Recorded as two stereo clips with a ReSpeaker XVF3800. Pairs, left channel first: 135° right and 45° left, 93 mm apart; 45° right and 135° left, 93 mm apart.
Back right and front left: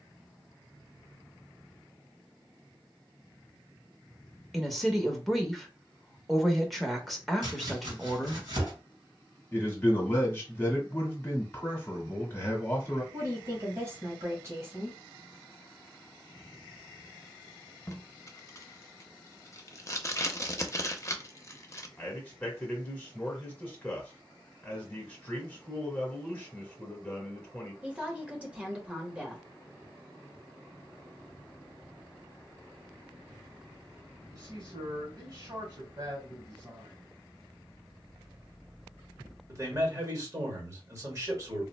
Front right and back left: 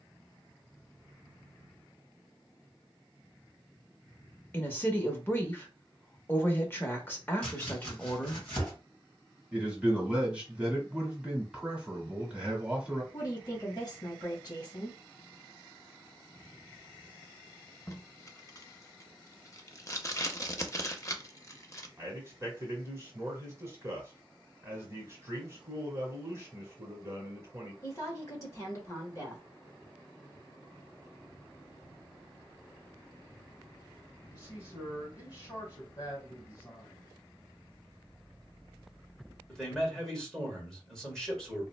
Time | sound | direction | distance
4.5 | a woman speaking | 50° right | 0.8 m
7.4 | chopping | 30° left | 2.5 m
9.5 | a man speaking | 165° right | 1.3 m
13.1 | a woman speaking | 5° right | 2.0 m
17.9 | tape being pulled | 90° right | 0.5 m
22.0 | a man speaking | 165° left | 1.4 m
27.8 | a woman speaking | 20° right | 1.1 m
34.3 | a man speaking | straight ahead | 2.5 m
39.5 | a man speaking | 35° left | 1.7 m